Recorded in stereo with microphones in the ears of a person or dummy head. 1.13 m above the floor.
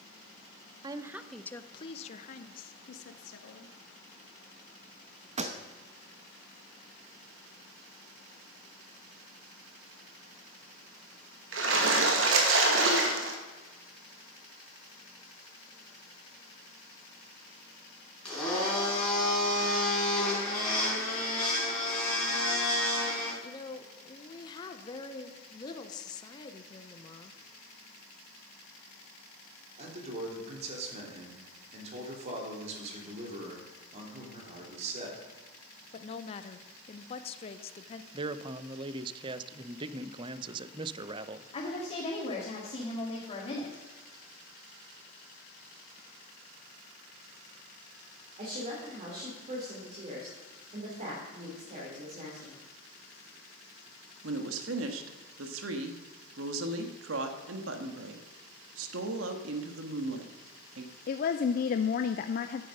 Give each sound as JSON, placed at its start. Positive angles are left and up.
{"t": 0.8, "sound": "a woman speaking", "side_deg": -30, "distance_m": 0.6}
{"t": 5.4, "sound": "a pop", "side_deg": -30, "distance_m": 0.8}
{"t": 11.5, "sound": "a splash", "side_deg": -65, "distance_m": 1.8}
{"t": 18.2, "sound": "a blender", "side_deg": 0, "distance_m": 4.5}
{"t": 23.4, "sound": "a woman speaking", "side_deg": 20, "distance_m": 0.9}
{"t": 29.8, "sound": "a man speaking", "side_deg": -45, "distance_m": 3.0}
{"t": 35.9, "sound": "a woman speaking", "side_deg": 30, "distance_m": 0.7}
{"t": 38.1, "sound": "a man speaking", "side_deg": -30, "distance_m": 0.6}
{"t": 41.5, "sound": "a woman speaking", "side_deg": 40, "distance_m": 2.0}
{"t": 48.4, "sound": "a woman speaking", "side_deg": -35, "distance_m": 3.0}
{"t": 54.2, "sound": "a woman speaking", "side_deg": -85, "distance_m": 1.4}
{"t": 61.1, "sound": "a woman speaking", "side_deg": 50, "distance_m": 0.5}